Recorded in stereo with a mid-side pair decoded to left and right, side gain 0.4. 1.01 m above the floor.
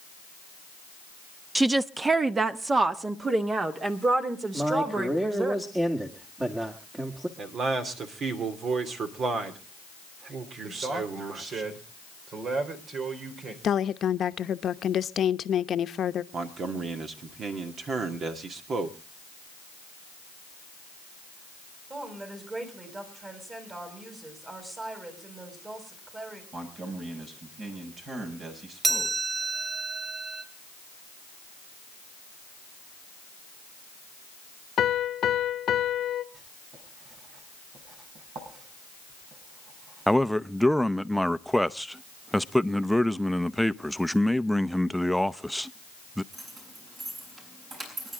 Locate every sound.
1.6 s a woman speaking: 10° right, 0.6 m; by 5.5 s 45° right, 3.5 m
4.5 s a man speaking: 25° right, 2 m
7.4 s a man speaking: 60° right, 2.5 m
10.6 s a man speaking: 60° right, 4 m
13.6 s a woman speaking: 60° left, 0.9 m
16.3 s a man speaking: 60° right, 2 m
21.9 s a woman speaking: 30° right, 7 m
26.5 s a man speaking: 55° right, 6.5 m
28.8 s a chime: 45° right, 1.8 m
34.8 s a piano: 65° left, 0.8 m
36.3 s writing: 70° right, 8.5 m
40.1 s a man speaking: straight ahead, 0.7 m
46.3 s keys jangling: 45° right, 8 m